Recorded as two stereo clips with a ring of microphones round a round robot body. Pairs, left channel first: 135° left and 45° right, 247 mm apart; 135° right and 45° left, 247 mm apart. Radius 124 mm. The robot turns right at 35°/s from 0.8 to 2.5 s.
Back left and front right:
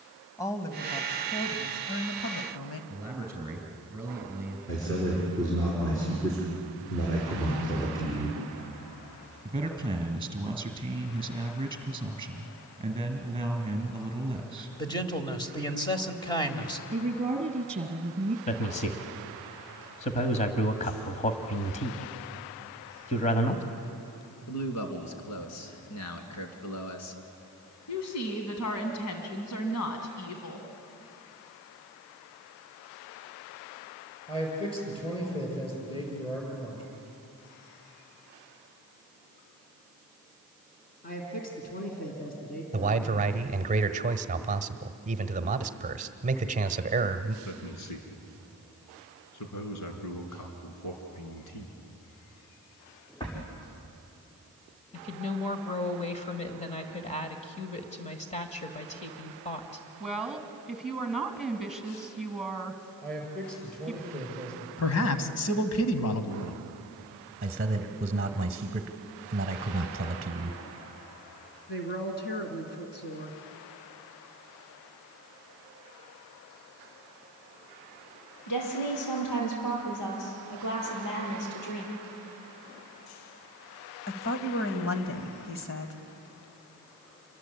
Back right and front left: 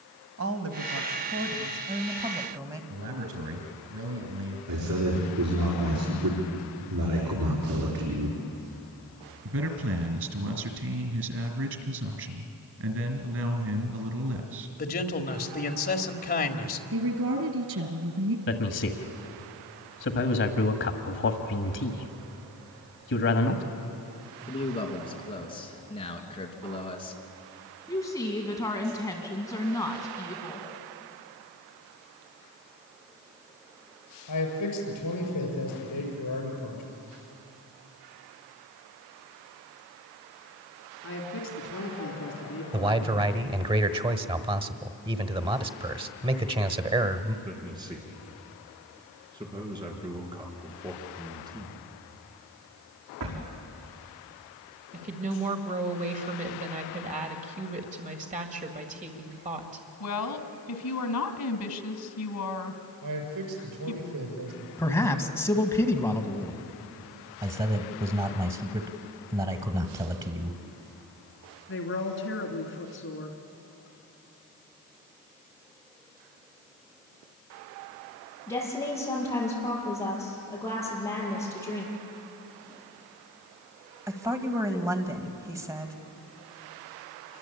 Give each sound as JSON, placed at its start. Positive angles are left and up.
{"t": 0.4, "sound": "a woman speaking", "azimuth_deg": 60, "distance_m": 2.0}
{"t": 2.9, "sound": "a man speaking", "azimuth_deg": 35, "distance_m": 4.0}
{"t": 4.7, "sound": "a man speaking", "azimuth_deg": 60, "distance_m": 5.0}
{"t": 9.4, "sound": "a man speaking", "azimuth_deg": 25, "distance_m": 3.0}
{"t": 14.8, "sound": "a man speaking", "azimuth_deg": -160, "distance_m": 1.7}
{"t": 16.9, "sound": "a woman speaking", "azimuth_deg": 20, "distance_m": 2.5}
{"t": 18.5, "sound": "a man speaking", "azimuth_deg": -170, "distance_m": 1.6}
{"t": 24.5, "sound": "a man speaking", "azimuth_deg": 155, "distance_m": 3.0}
{"t": 27.9, "sound": "a woman speaking", "azimuth_deg": 150, "distance_m": 2.5}
{"t": 34.3, "sound": "a man speaking", "azimuth_deg": -155, "distance_m": 7.0}
{"t": 41.0, "sound": "a man speaking", "azimuth_deg": -170, "distance_m": 3.5}
{"t": 42.7, "sound": "a man speaking", "azimuth_deg": -10, "distance_m": 1.2}
{"t": 47.5, "sound": "a man speaking", "azimuth_deg": 120, "distance_m": 4.0}
{"t": 53.2, "sound": "a drawer", "azimuth_deg": 60, "distance_m": 6.5}
{"t": 54.9, "sound": "a woman speaking", "azimuth_deg": 85, "distance_m": 1.8}
{"t": 60.0, "sound": "a woman speaking", "azimuth_deg": -135, "distance_m": 2.5}
{"t": 63.0, "sound": "a man speaking", "azimuth_deg": 50, "distance_m": 6.5}
{"t": 64.8, "sound": "a man speaking", "azimuth_deg": 145, "distance_m": 2.0}
{"t": 67.4, "sound": "a man speaking", "azimuth_deg": -10, "distance_m": 1.4}
{"t": 71.7, "sound": "a woman speaking", "azimuth_deg": -175, "distance_m": 3.0}
{"t": 78.5, "sound": "a woman speaking", "azimuth_deg": 145, "distance_m": 7.0}
{"t": 84.1, "sound": "a woman speaking", "azimuth_deg": 120, "distance_m": 2.0}